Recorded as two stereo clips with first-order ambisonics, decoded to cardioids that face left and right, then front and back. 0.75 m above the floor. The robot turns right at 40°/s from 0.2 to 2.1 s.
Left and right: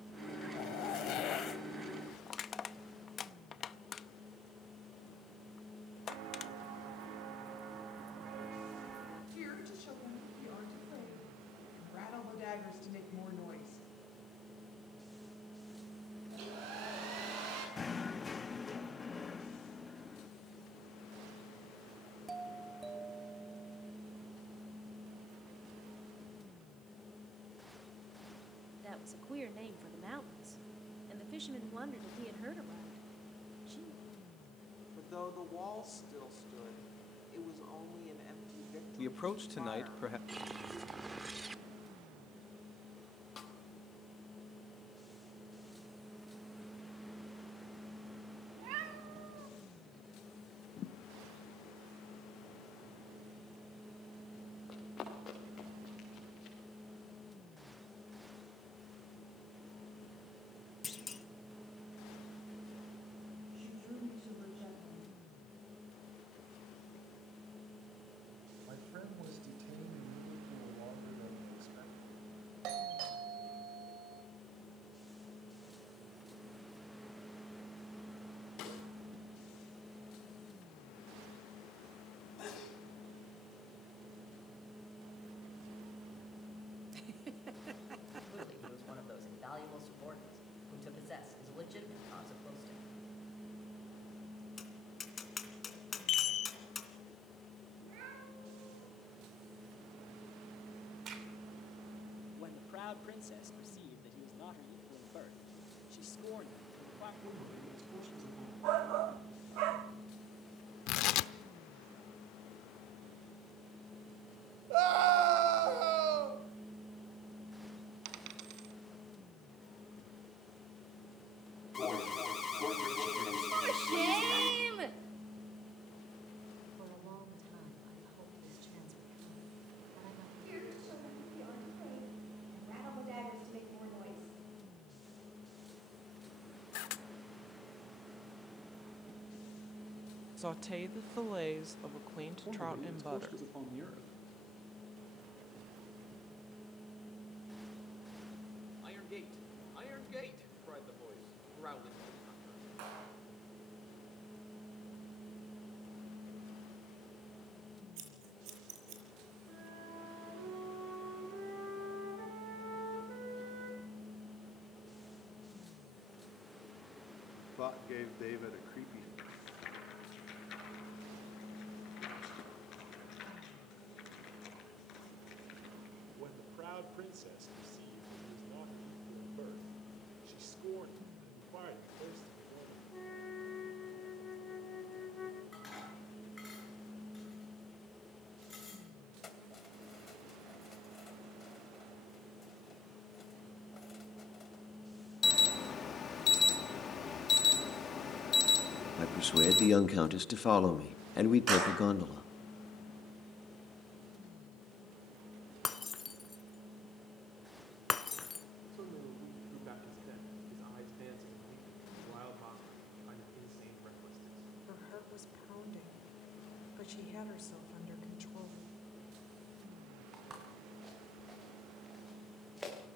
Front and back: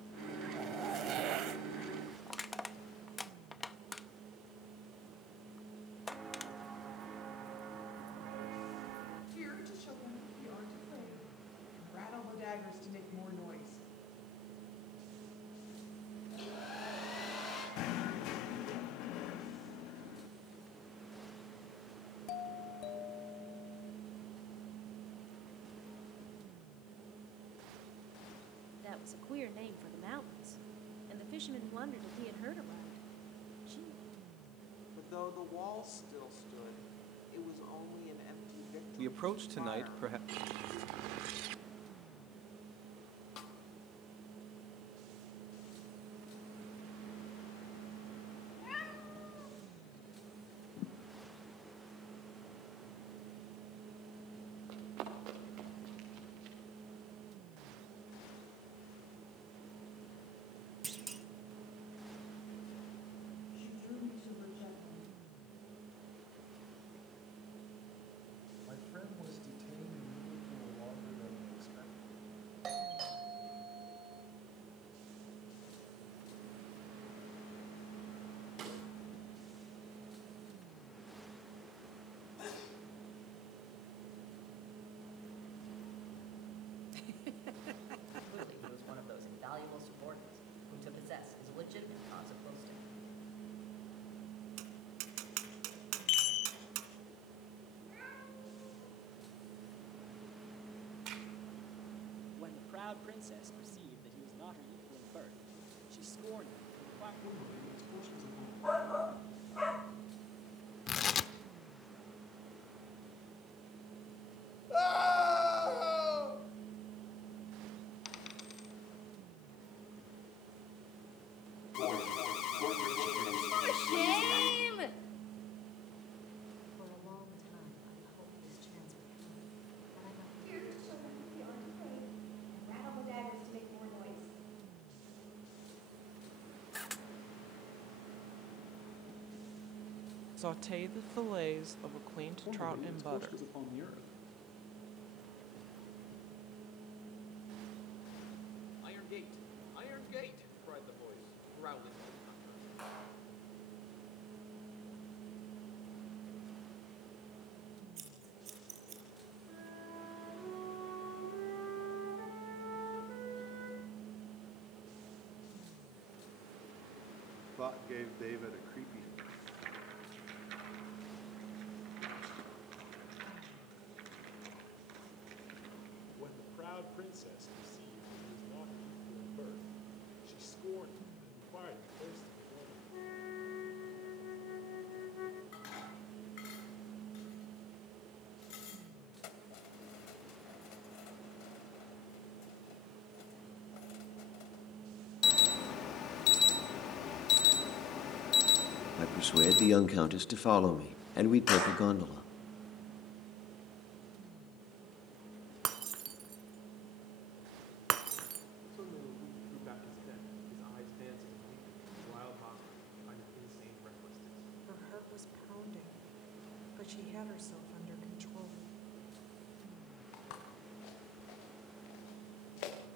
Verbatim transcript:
Here to show them the art of playing. Rattle the daggers to make more noise. That was a queer name for the mountains, and the fisherman wondered if he had heard aright. Gee. But though the wall still stood, it was only an empty victory. The approach tonight, perhaps. Subordinates, whom to possess is a legitimate cause of boasting. When the proud princess perceived that he was not her equal in birth, she scorned him and quite willfully his fortunes of home. Sauté the fillets of acquaint trout in butter. Iron Gate! Iron Gate! Cried the voice, growling at the hunter. Thought gave David a creepy princess perceived that he was not her equal in birth. She scorned him and inquired the first of the woman. I persuade the young countess to follow me, and we take a gondola. She had herself under control.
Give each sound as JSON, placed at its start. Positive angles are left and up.
{"t": 0.5, "sound": "a zipper", "azimuth_deg": 105, "distance_m": 1.7}
{"t": 2.3, "sound": "crushing", "azimuth_deg": 70, "distance_m": 0.6}
{"t": 6.1, "sound": "footsteps", "azimuth_deg": -105, "distance_m": 3.5}
{"t": 9.3, "sound": "a woman speaking", "azimuth_deg": 50, "distance_m": 4.5}
{"t": 16.3, "sound": "a hair dryer", "azimuth_deg": -65, "distance_m": 9.0}
{"t": 17.8, "sound": "knocking", "azimuth_deg": 20, "distance_m": 0.6}
{"t": 22.3, "sound": "a doorbell", "azimuth_deg": -15, "distance_m": 2.0}
{"t": 28.8, "sound": "a woman speaking", "azimuth_deg": -165, "distance_m": 1.3}
{"t": 35.0, "sound": "a woman speaking", "azimuth_deg": 20, "distance_m": 2.0}
{"t": 39.0, "sound": "a man speaking", "azimuth_deg": 150, "distance_m": 0.7}
{"t": 40.3, "sound": "a whoosh", "azimuth_deg": -170, "distance_m": 0.8}
{"t": 43.4, "sound": "a snare drum", "azimuth_deg": 30, "distance_m": 1.5}
{"t": 48.6, "sound": "a cat meowing", "azimuth_deg": -70, "distance_m": 2.0}
{"t": 50.8, "sound": "a thud", "azimuth_deg": 35, "distance_m": 2.0}
{"t": 54.7, "sound": "running footsteps", "azimuth_deg": 155, "distance_m": 6.0}
{"t": 60.8, "sound": "a clunk", "azimuth_deg": 125, "distance_m": 1.0}
{"t": 63.5, "sound": "a woman speaking", "azimuth_deg": -15, "distance_m": 5.0}
{"t": 68.7, "sound": "a man speaking", "azimuth_deg": -105, "distance_m": 3.5}
{"t": 72.6, "sound": "a doorbell", "azimuth_deg": -120, "distance_m": 4.5}
{"t": 78.6, "sound": "a snare drum", "azimuth_deg": 130, "distance_m": 7.5}
{"t": 82.4, "sound": "a sneeze", "azimuth_deg": 45, "distance_m": 6.5}
{"t": 86.9, "sound": "a giggle", "azimuth_deg": -160, "distance_m": 0.7}
{"t": 88.3, "sound": "a man speaking", "azimuth_deg": 170, "distance_m": 5.0}
{"t": 94.6, "sound": "tapping", "azimuth_deg": 160, "distance_m": 2.5}
{"t": 96.1, "sound": "a chime", "azimuth_deg": 40, "distance_m": 0.6}
{"t": 97.8, "sound": "a cat meowing", "azimuth_deg": -115, "distance_m": 7.0}
{"t": 101.0, "sound": "a crack", "azimuth_deg": -145, "distance_m": 3.0}
{"t": 102.4, "sound": "a man speaking", "azimuth_deg": 120, "distance_m": 1.6}
{"t": 107.2, "sound": "a man speaking", "azimuth_deg": -25, "distance_m": 6.0}
{"t": 108.6, "sound": "a shout", "azimuth_deg": -80, "distance_m": 1.4}
{"t": 110.9, "sound": "tearing paper", "azimuth_deg": 60, "distance_m": 0.8}
{"t": 114.7, "sound": "a scream", "azimuth_deg": -80, "distance_m": 3.5}
{"t": 118.0, "sound": "a dropped coin", "azimuth_deg": -65, "distance_m": 1.8}
{"t": 121.7, "sound": "an alarm", "azimuth_deg": 25, "distance_m": 3.0}
{"t": 123.5, "sound": "a shout", "azimuth_deg": -30, "distance_m": 0.9}
{"t": 126.8, "sound": "a woman speaking", "azimuth_deg": -55, "distance_m": 3.5}
{"t": 130.4, "sound": "a woman speaking", "azimuth_deg": -145, "distance_m": 5.0}
{"t": 136.7, "sound": "a camera shutter", "azimuth_deg": 90, "distance_m": 0.9}
{"t": 140.4, "sound": "a woman speaking", "azimuth_deg": -175, "distance_m": 0.5}
{"t": 142.4, "sound": "a man speaking", "azimuth_deg": -10, "distance_m": 1.9}
{"t": 148.8, "sound": "a man speaking", "azimuth_deg": 5, "distance_m": 2.0}
{"t": 152.8, "sound": "a clap", "azimuth_deg": -95, "distance_m": 9.0}
{"t": 158.0, "sound": "scissors", "azimuth_deg": -125, "distance_m": 7.0}
{"t": 159.5, "sound": "a flute", "azimuth_deg": -140, "distance_m": 8.5}
{"t": 167.4, "sound": "a man speaking", "azimuth_deg": 120, "distance_m": 1.5}
{"t": 169.2, "sound": "a rattle", "azimuth_deg": 145, "distance_m": 6.5}
{"t": 176.2, "sound": "a man speaking", "azimuth_deg": -60, "distance_m": 2.0}
{"t": 182.9, "sound": "a flute", "azimuth_deg": 15, "distance_m": 1.8}
{"t": 185.5, "sound": "dishes clattering", "azimuth_deg": 10, "distance_m": 8.0}
{"t": 189.2, "sound": "keys jangling", "azimuth_deg": 20, "distance_m": 2.5}
{"t": 195.2, "sound": "an alarm", "azimuth_deg": 35, "distance_m": 2.0}
{"t": 199.0, "sound": "a man speaking", "azimuth_deg": 35, "distance_m": 1.2}
{"t": 201.5, "sound": "a clap", "azimuth_deg": -35, "distance_m": 8.5}
{"t": 205.7, "sound": "breaking glass", "azimuth_deg": 155, "distance_m": 0.8}
{"t": 208.7, "sound": "a man speaking", "azimuth_deg": -135, "distance_m": 2.5}
{"t": 214.7, "sound": "a woman speaking", "azimuth_deg": 125, "distance_m": 3.0}
{"t": 220.1, "sound": "footsteps", "azimuth_deg": -20, "distance_m": 6.5}